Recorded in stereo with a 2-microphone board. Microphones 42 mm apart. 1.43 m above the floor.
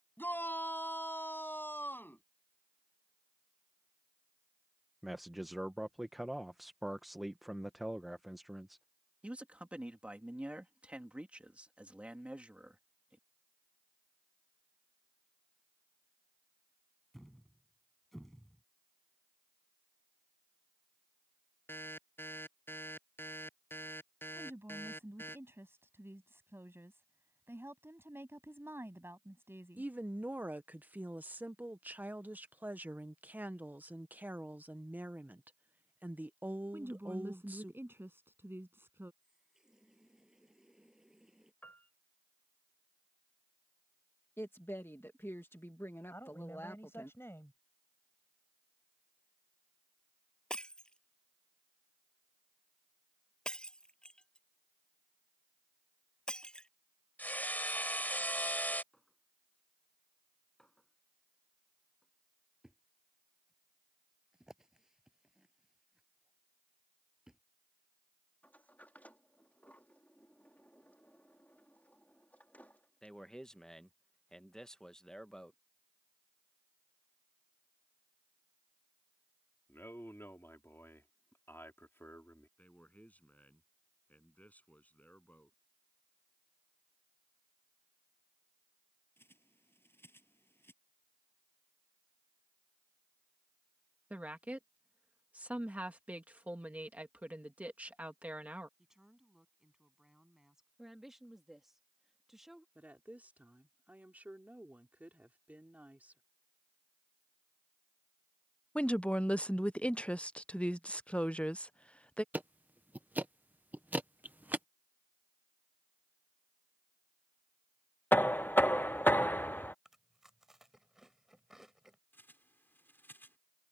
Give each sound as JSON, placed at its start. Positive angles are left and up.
{"t": 0.2, "sound": "a shout", "side_deg": 55}
{"t": 5.0, "sound": "a man speaking", "side_deg": -5}
{"t": 9.2, "sound": "a man speaking", "side_deg": -35}
{"t": 17.1, "sound": "a thud", "side_deg": 5}
{"t": 21.7, "sound": "an alarm", "side_deg": 65}
{"t": 24.4, "sound": "a woman speaking", "side_deg": -80}
{"t": 29.8, "sound": "a woman speaking", "side_deg": -45}
{"t": 36.7, "sound": "a woman speaking", "side_deg": -70}
{"t": 39.2, "sound": "a running tap", "side_deg": -15}
{"t": 41.6, "sound": "a piano", "side_deg": 50}
{"t": 44.4, "sound": "a woman speaking", "side_deg": 80}
{"t": 46.1, "sound": "a man speaking", "side_deg": 80}
{"t": 50.5, "sound": "breaking glass", "side_deg": 20}
{"t": 57.2, "sound": "hammering", "side_deg": 45}
{"t": 58.9, "sound": "a clink", "side_deg": 10}
{"t": 62.6, "sound": "a thud", "side_deg": -15}
{"t": 68.4, "sound": "a sliding door", "side_deg": 45}
{"t": 73.0, "sound": "a man speaking", "side_deg": 15}
{"t": 79.7, "sound": "a man speaking", "side_deg": 85}
{"t": 82.6, "sound": "a man speaking", "side_deg": 40}
{"t": 89.2, "sound": "a bird", "side_deg": 70}
{"t": 94.1, "sound": "a woman speaking", "side_deg": -40}
{"t": 98.8, "sound": "a woman speaking", "side_deg": -10}
{"t": 100.8, "sound": "a woman speaking", "side_deg": -10}
{"t": 102.8, "sound": "a woman speaking", "side_deg": -45}
{"t": 108.8, "sound": "a woman speaking", "side_deg": 30}
{"t": 112.3, "sound": "ticking", "side_deg": -45}
{"t": 118.1, "sound": "knocking", "side_deg": 50}
{"t": 119.8, "sound": "chewing", "side_deg": -10}
{"t": 122.1, "sound": "a bird", "side_deg": 55}